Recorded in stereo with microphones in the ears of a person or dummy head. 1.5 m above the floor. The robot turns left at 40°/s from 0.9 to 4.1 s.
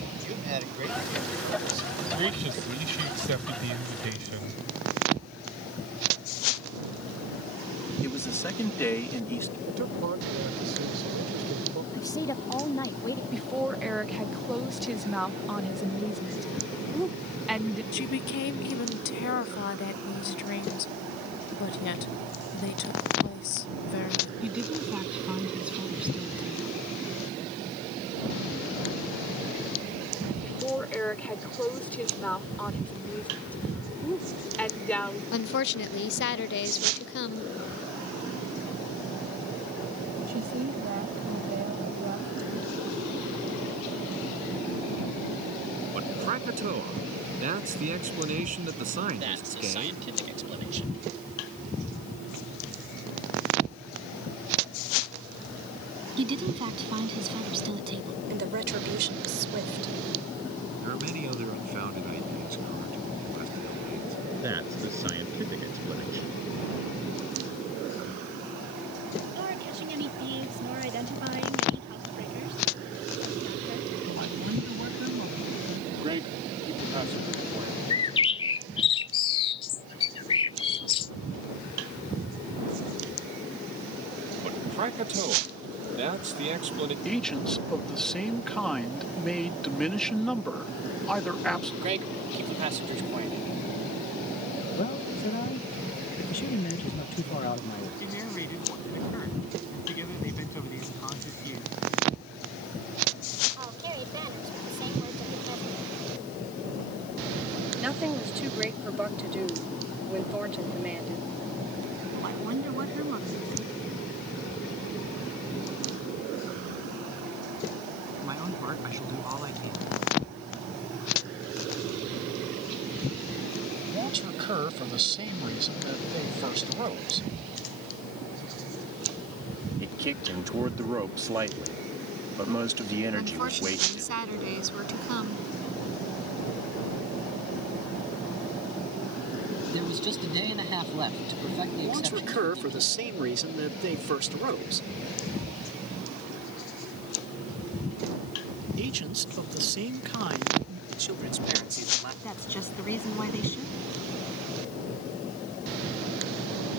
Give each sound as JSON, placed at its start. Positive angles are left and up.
{"t": 0.2, "sound": "a man speaking", "azimuth_deg": -40}
{"t": 2.1, "sound": "a man speaking", "azimuth_deg": -25}
{"t": 8.0, "sound": "a man speaking", "side_deg": 15}
{"t": 9.7, "sound": "a man speaking", "side_deg": -80}
{"t": 11.9, "sound": "a woman speaking", "side_deg": 20}
{"t": 13.3, "sound": "a woman speaking", "side_deg": 0}
{"t": 17.9, "sound": "a woman speaking", "side_deg": 50}
{"t": 24.4, "sound": "a woman speaking", "side_deg": -5}
{"t": 30.4, "sound": "a woman speaking", "side_deg": 5}
{"t": 35.3, "sound": "a woman speaking", "side_deg": 60}
{"t": 40.3, "sound": "a woman speaking", "side_deg": -50}
{"t": 45.9, "sound": "a man speaking", "side_deg": -45}
{"t": 49.2, "sound": "a man speaking", "side_deg": -35}
{"t": 56.2, "sound": "a woman speaking", "side_deg": -25}
{"t": 58.3, "sound": "a woman speaking", "side_deg": -60}
{"t": 60.8, "sound": "a man speaking", "side_deg": -50}
{"t": 64.4, "sound": "a man speaking", "side_deg": -15}
{"t": 69.3, "sound": "a woman speaking", "side_deg": -55}
{"t": 74.1, "sound": "a woman speaking", "side_deg": -80}
{"t": 76.0, "sound": "a man speaking", "side_deg": -30}
{"t": 77.9, "sound": "a bird", "side_deg": 25}
{"t": 84.4, "sound": "a man speaking", "side_deg": -40}
{"t": 87.0, "sound": "a man speaking", "side_deg": 0}
{"t": 91.8, "sound": "a man speaking", "side_deg": -35}
{"t": 94.8, "sound": "a man speaking", "side_deg": 45}
{"t": 98.0, "sound": "a man speaking", "side_deg": 15}
{"t": 103.6, "sound": "a woman speaking", "side_deg": -20}
{"t": 107.8, "sound": "a woman speaking", "side_deg": -5}
{"t": 112.1, "sound": "a woman speaking", "side_deg": -60}
{"t": 118.2, "sound": "a man speaking", "side_deg": -20}
{"t": 123.9, "sound": "a man speaking", "side_deg": -25}
{"t": 129.8, "sound": "a man speaking", "side_deg": -20}
{"t": 133.2, "sound": "a woman speaking", "side_deg": -85}
{"t": 139.7, "sound": "a man speaking", "side_deg": -25}
{"t": 141.8, "sound": "a man speaking", "side_deg": -65}
{"t": 148.8, "sound": "a man speaking", "side_deg": -75}
{"t": 150.9, "sound": "a man speaking", "side_deg": -85}
{"t": 152.2, "sound": "a woman speaking", "side_deg": 10}